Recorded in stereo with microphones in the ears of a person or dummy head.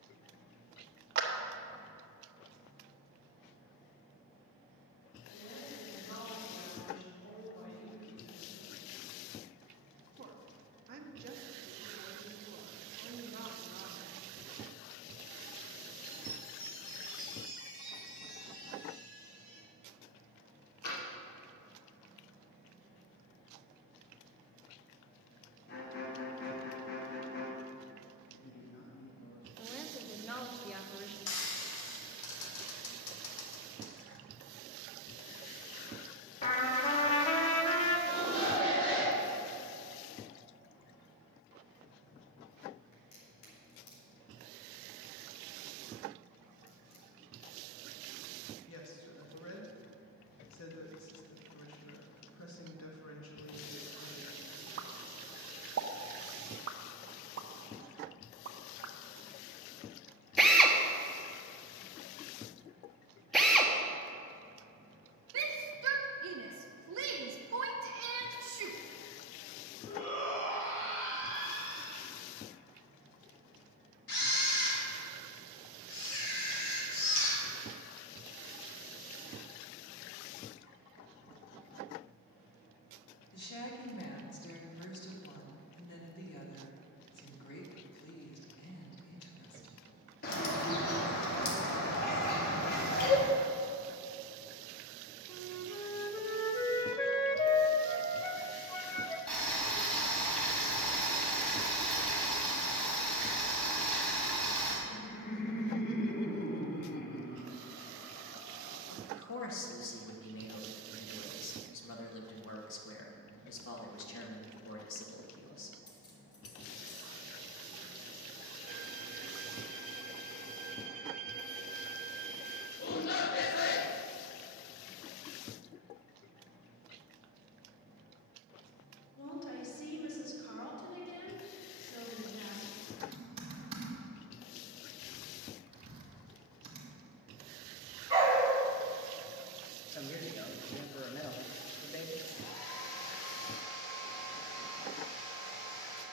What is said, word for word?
Shaggy man staring first at one and then at the other seemed greatly pleased and interested. Of course, Lucy would be made over to three boys. His mother lived in Warwick Square. His father was chairman of the Board of Civil Appeals. Won't I see Missus Carlton again? Sylvan asked. Some years ago, the Emperor Metal was a baby.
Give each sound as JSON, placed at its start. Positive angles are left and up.
{"t": 1.1, "sound": "a clap", "side_deg": -60, "distance_m": 1.2}
{"t": 5.3, "sound": "a woman speaking", "side_deg": 85, "distance_m": 4.0}
{"t": 10.2, "sound": "a woman speaking", "side_deg": -55, "distance_m": 1.3}
{"t": 16.0, "sound": "a chime", "side_deg": 75, "distance_m": 4.0}
{"t": 20.8, "sound": "tapping", "side_deg": 55, "distance_m": 4.0}
{"t": 25.7, "sound": "a violin", "side_deg": 55, "distance_m": 1.5}
{"t": 28.3, "sound": "a man speaking", "side_deg": 55, "distance_m": 1.1}
{"t": 29.6, "sound": "a woman speaking", "side_deg": 0, "distance_m": 1.0}
{"t": 31.3, "sound": "frying", "side_deg": 75, "distance_m": 1.9}
{"t": 36.4, "sound": "a trumpet", "side_deg": 35, "distance_m": 1.1}
{"t": 38.1, "sound": "a shout", "side_deg": 25, "distance_m": 2.5}
{"t": 42.9, "sound": "a crack", "side_deg": 75, "distance_m": 3.0}
{"t": 48.7, "sound": "a woman speaking", "side_deg": 80, "distance_m": 1.6}
{"t": 54.8, "sound": "a pop", "side_deg": -65, "distance_m": 0.7}
{"t": 60.4, "sound": "a drill", "side_deg": 0, "distance_m": 1.2}
{"t": 65.3, "sound": "a shout", "side_deg": -65, "distance_m": 0.8}
{"t": 69.9, "sound": "a shout", "side_deg": 20, "distance_m": 3.0}
{"t": 74.1, "sound": "a camera shutter", "side_deg": 75, "distance_m": 4.0}
{"t": 83.3, "sound": "a woman speaking", "side_deg": 60, "distance_m": 1.9}
{"t": 90.2, "sound": "a bird", "side_deg": 55, "distance_m": 2.0}
{"t": 95.3, "sound": "a flute", "side_deg": 25, "distance_m": 0.8}
{"t": 99.3, "sound": "boiling", "side_deg": 5, "distance_m": 3.0}
{"t": 104.8, "sound": "laughter", "side_deg": 50, "distance_m": 1.8}
{"t": 108.9, "sound": "a man speaking", "side_deg": 70, "distance_m": 1.9}
{"t": 115.9, "sound": "keys jangling", "side_deg": 20, "distance_m": 1.9}
{"t": 118.7, "sound": "a violin", "side_deg": -45, "distance_m": 0.7}
{"t": 122.8, "sound": "a shout", "side_deg": 50, "distance_m": 0.6}
{"t": 129.2, "sound": "a woman speaking", "side_deg": 75, "distance_m": 3.0}
{"t": 133.0, "sound": "typing on a keyboard", "side_deg": -35, "distance_m": 1.7}
{"t": 138.1, "sound": "a dog barking", "side_deg": -20, "distance_m": 1.9}
{"t": 139.9, "sound": "a man speaking", "side_deg": 10, "distance_m": 1.3}
{"t": 142.3, "sound": "a hair dryer", "side_deg": 15, "distance_m": 3.0}